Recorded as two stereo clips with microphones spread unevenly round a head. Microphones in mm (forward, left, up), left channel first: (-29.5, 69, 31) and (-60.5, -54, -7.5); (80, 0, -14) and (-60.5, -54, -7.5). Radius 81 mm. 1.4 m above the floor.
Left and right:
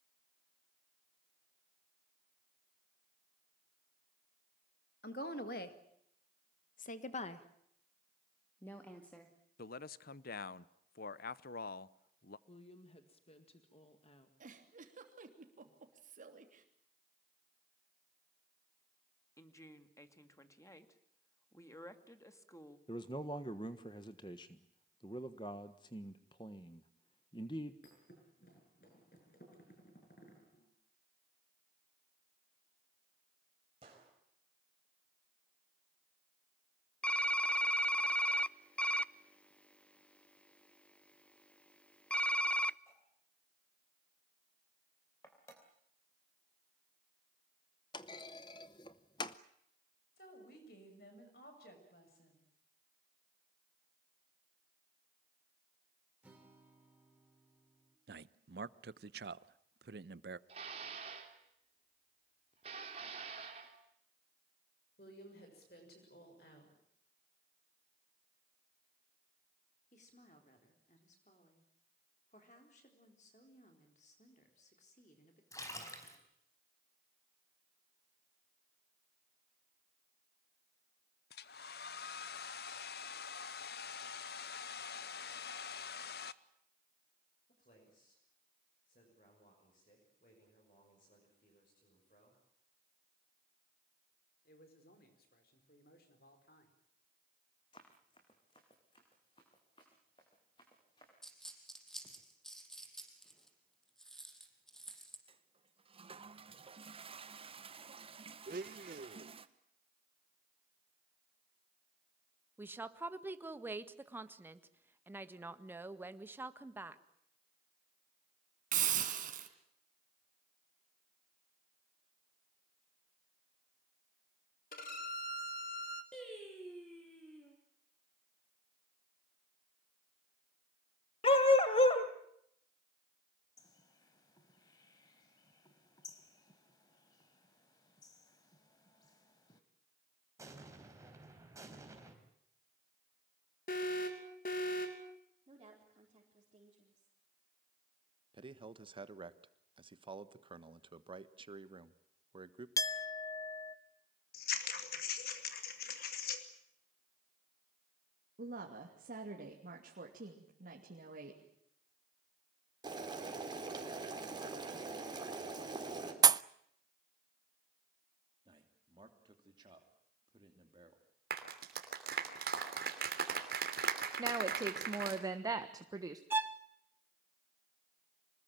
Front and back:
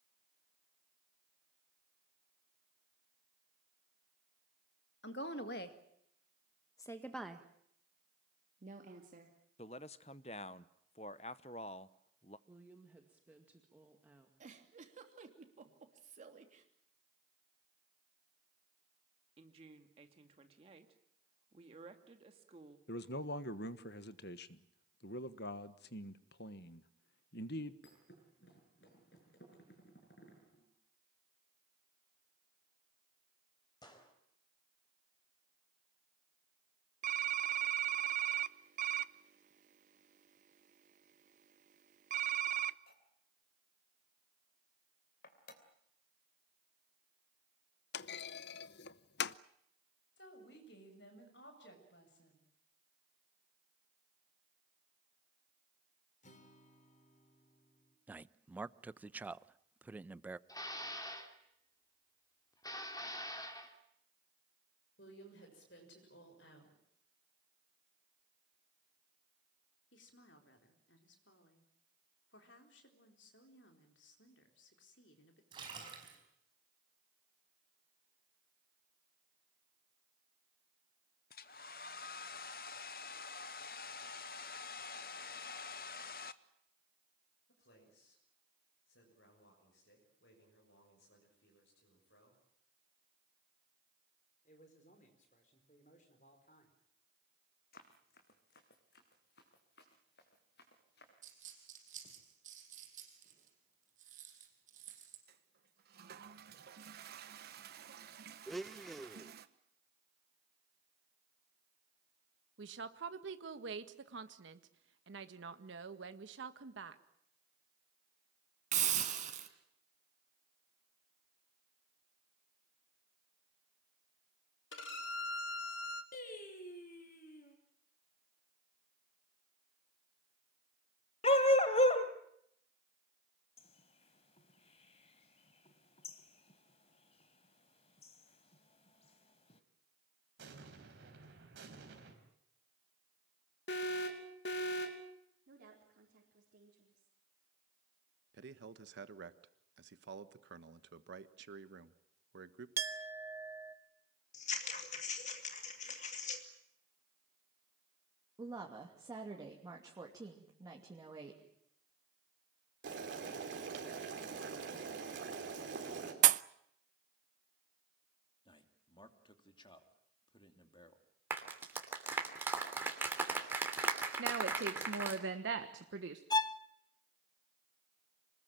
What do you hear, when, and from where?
5.0 s a woman speaking: 45° left, 2.5 m; by 9.3 s 160° left, 2.5 m
9.6 s a man speaking: 75° left, 0.7 m
12.5 s a woman speaking: 120° left, 2 m
14.4 s a giggle: 120° right, 3 m
19.4 s a woman speaking: 140° left, 2 m
22.9 s a man speaking: 10° left, 1.3 m
27.8 s a thud: 50° left, 6.5 m
33.8 s a gunshot: 45° right, 4.5 m
37.0 s typing on a keyboard: 155° left, 0.7 m
42.9 s cutlery clinking: 5° left, 3 m
47.9 s a clunk: 15° left, 0.6 m
50.2 s a woman speaking: 45° left, 6.5 m
56.2 s a guitar: 20° right, 3 m
58.1 s a man speaking: 80° right, 0.7 m
60.5 s dishes clattering: 45° right, 2.5 m
65.0 s a woman speaking: 45° left, 7 m
69.9 s a woman speaking: 25° left, 4 m
75.5 s a splash: 135° left, 5 m
81.3 s a hair dryer: 55° left, 0.7 m
87.5 s a man speaking: 35° left, 6.5 m
94.5 s a man speaking: 70° left, 5 m
97.7 s running footsteps: 30° left, 3 m; by 101.1 s 15° left, 6.5 m
101.2 s a dropped coin: 155° left, 4.5 m
105.3 s a toilet flushing: 140° right, 1.5 m
108.5 s a blender: 70° right, 0.6 m
112.6 s a woman speaking: straight behind, 1.6 m
118.7 s a hiss: 130° right, 3 m
124.7 s a violin: 35° left, 2.0 m
126.1 s singing: 5° right, 4 m
131.2 s a dog barking: 65° left, 1.7 m
133.6 s a bird: 55° left, 1.6 m
140.4 s an explosion: 175° right, 4.5 m
143.7 s an alarm: 35° left, 3 m
145.5 s a woman speaking: 155° right, 4.5 m
148.3 s a man speaking: 155° right, 1.4 m
152.8 s a clink: 125° left, 1.0 m
154.3 s scissors: 70° left, 2.5 m
158.4 s a woman speaking: 90° right, 2.5 m
162.8 s boiling: 160° right, 4 m
166.2 s a pop: 175° right, 0.6 m
168.4 s a man speaking: 40° right, 2.5 m
171.3 s a clap: 85° right, 3 m
174.2 s a woman speaking: 165° right, 1.5 m
176.3 s a violin: 40° right, 0.8 m